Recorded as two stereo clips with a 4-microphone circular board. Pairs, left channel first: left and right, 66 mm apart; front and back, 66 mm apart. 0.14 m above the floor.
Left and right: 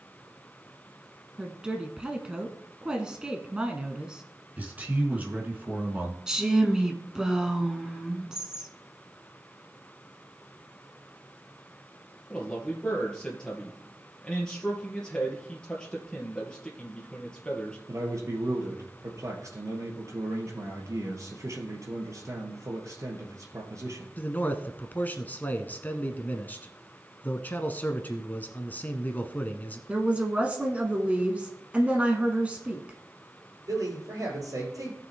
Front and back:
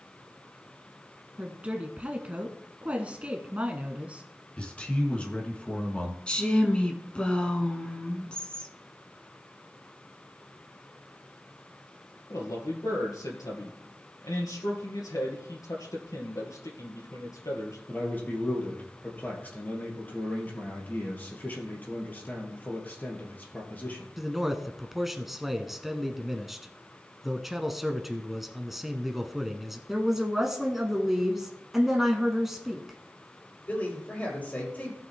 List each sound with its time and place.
1.4 s a woman speaking: 145° right, 1.1 m
4.6 s a man speaking: 55° right, 1.9 m
6.3 s a woman speaking: 30° right, 1.2 m
12.3 s a man speaking: 15° left, 2.5 m
17.9 s a man speaking: 60° right, 3 m
24.2 s a man speaking: 95° left, 1.1 m
29.9 s a woman speaking: 105° right, 1.1 m
33.7 s a man speaking: 65° right, 4 m